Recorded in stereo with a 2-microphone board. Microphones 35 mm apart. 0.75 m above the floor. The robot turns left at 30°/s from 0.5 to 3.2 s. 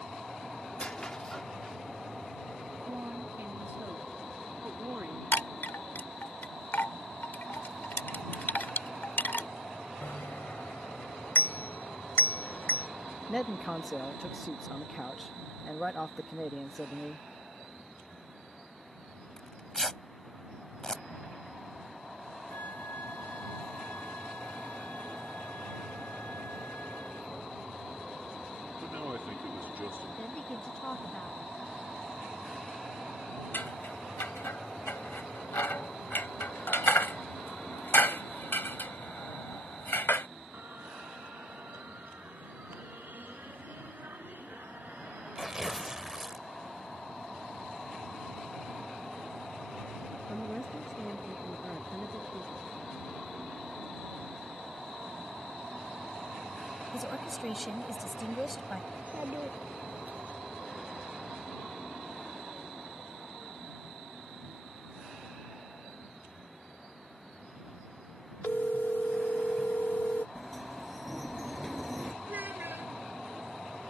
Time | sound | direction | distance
0.7 | a squeak | 30° left | ?
2.8 | a woman speaking | 60° right (ahead or behind) | ?
5.3 | a chime | 70° left (ahead or behind) | ?
10.0 | a bicycle bell | 75° left (ahead or behind) | ?
13.3 | a man speaking | 5° right (ahead or behind) | ?
19.4 | tearing paper | 20° left (ahead or behind) | ?
22.5 | a flute | 60° left (ahead or behind) | ?
28.8 | a man speaking | 60° right (ahead or behind) | ?
30.2 | a woman speaking | 30° left (ahead or behind) | ?
33.5 | scissors | 80° left | ?
40.5 | singing | 65° right (ahead or behind) | ?
45.4 | tearing paper | 15° right (ahead or behind) | ?
50.3 | a woman speaking | centre (ahead or behind) | ?
56.9 | a woman speaking | 5° left (ahead or behind) | ?
58.9 | a child speaking | 65° right (ahead or behind) | ?
68.4 | a phone ringing | 70° left (ahead or behind) | ?
70.3 | a sliding door | 5° right (ahead or behind) | ?
72.2 | a child speaking | 70° right (ahead or behind) | ?